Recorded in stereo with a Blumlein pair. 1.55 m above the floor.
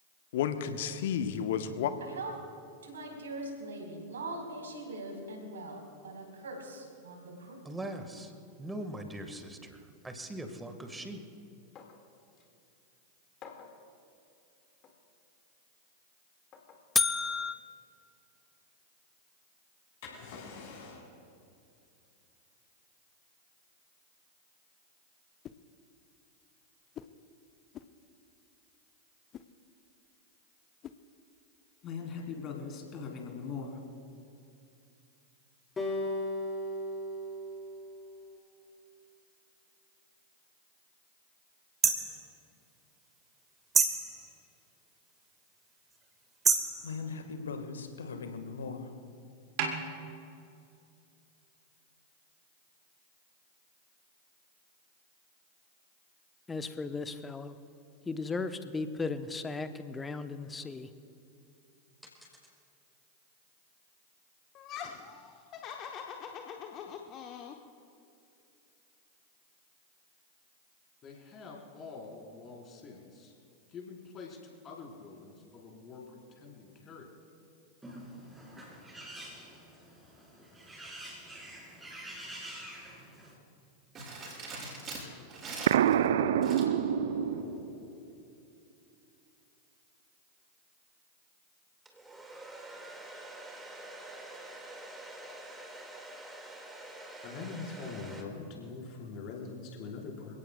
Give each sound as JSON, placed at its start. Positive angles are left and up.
{"t": 0.3, "sound": "a man speaking", "azimuth_deg": 55, "distance_m": 1.0}
{"t": 2.0, "sound": "a woman speaking", "azimuth_deg": -65, "distance_m": 4.0}
{"t": 7.7, "sound": "a man speaking", "azimuth_deg": -10, "distance_m": 1.6}
{"t": 11.8, "sound": "a clink", "azimuth_deg": 30, "distance_m": 1.9}
{"t": 16.9, "sound": "a buzzer", "azimuth_deg": 10, "distance_m": 0.6}
{"t": 20.0, "sound": "a drawer", "azimuth_deg": 50, "distance_m": 7.0}
{"t": 25.4, "sound": "a whoosh", "azimuth_deg": 30, "distance_m": 0.6}
{"t": 31.8, "sound": "a man speaking", "azimuth_deg": 35, "distance_m": 3.5}
{"t": 35.8, "sound": "a guitar", "azimuth_deg": 15, "distance_m": 4.5}
{"t": 41.8, "sound": "hammering", "azimuth_deg": -20, "distance_m": 1.8}
{"t": 46.8, "sound": "a man speaking", "azimuth_deg": 70, "distance_m": 1.6}
{"t": 49.6, "sound": "a snare drum", "azimuth_deg": -50, "distance_m": 2.0}
{"t": 56.5, "sound": "a man speaking", "azimuth_deg": 15, "distance_m": 0.9}
{"t": 62.0, "sound": "a dropped coin", "azimuth_deg": 0, "distance_m": 5.0}
{"t": 64.5, "sound": "laughter", "azimuth_deg": 35, "distance_m": 0.9}
{"t": 71.0, "sound": "a man speaking", "azimuth_deg": 30, "distance_m": 4.5}
{"t": 77.8, "sound": "a bird", "azimuth_deg": -10, "distance_m": 4.5}
{"t": 84.0, "sound": "crumpling", "azimuth_deg": -25, "distance_m": 6.0}
{"t": 85.7, "sound": "an explosion", "azimuth_deg": -60, "distance_m": 0.5}
{"t": 91.8, "sound": "a hair dryer", "azimuth_deg": -10, "distance_m": 2.0}
{"t": 97.2, "sound": "a man speaking", "azimuth_deg": 40, "distance_m": 4.5}